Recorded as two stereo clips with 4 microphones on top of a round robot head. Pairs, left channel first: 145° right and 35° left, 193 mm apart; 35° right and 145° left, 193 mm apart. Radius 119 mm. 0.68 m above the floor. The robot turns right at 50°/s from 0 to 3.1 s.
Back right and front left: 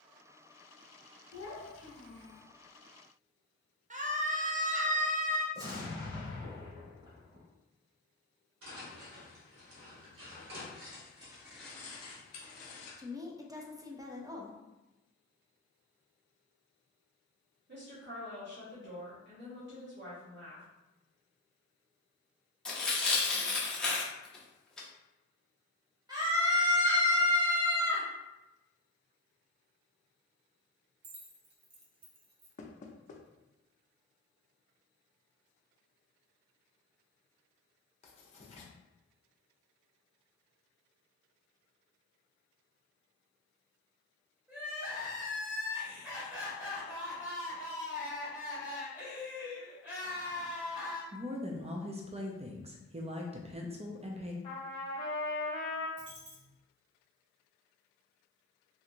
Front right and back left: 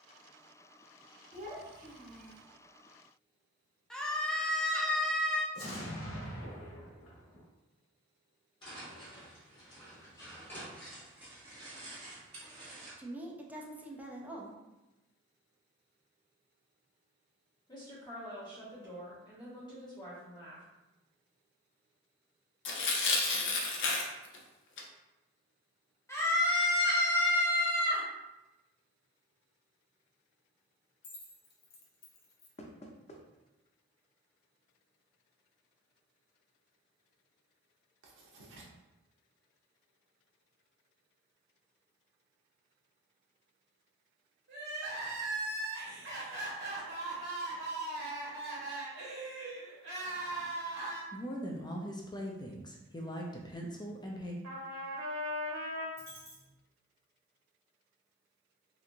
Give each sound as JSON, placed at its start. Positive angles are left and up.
{"t": 1.3, "sound": "a child speaking", "azimuth_deg": -165, "distance_m": 0.9}
{"t": 3.9, "sound": "a scream", "azimuth_deg": 50, "distance_m": 0.7}
{"t": 5.5, "sound": "an explosion", "azimuth_deg": -35, "distance_m": 1.0}
{"t": 8.6, "sound": "footsteps", "azimuth_deg": 30, "distance_m": 1.7}
{"t": 13.0, "sound": "a woman speaking", "azimuth_deg": 75, "distance_m": 0.6}
{"t": 17.7, "sound": "a woman speaking", "azimuth_deg": 30, "distance_m": 1.4}
{"t": 22.6, "sound": "tearing paper", "azimuth_deg": -60, "distance_m": 0.6}
{"t": 26.1, "sound": "a scream", "azimuth_deg": 15, "distance_m": 1.0}
{"t": 31.0, "sound": "keys jangling", "azimuth_deg": 0, "distance_m": 0.7}
{"t": 32.6, "sound": "knocking", "azimuth_deg": -90, "distance_m": 0.5}
{"t": 38.0, "sound": "writing", "azimuth_deg": 160, "distance_m": 0.9}
{"t": 44.5, "sound": "crying", "azimuth_deg": 115, "distance_m": 1.4}
{"t": 51.1, "sound": "a woman speaking", "azimuth_deg": 15, "distance_m": 0.5}
{"t": 54.4, "sound": "a trumpet", "azimuth_deg": 155, "distance_m": 1.4}
{"t": 56.0, "sound": "a dropped coin", "azimuth_deg": 70, "distance_m": 1.3}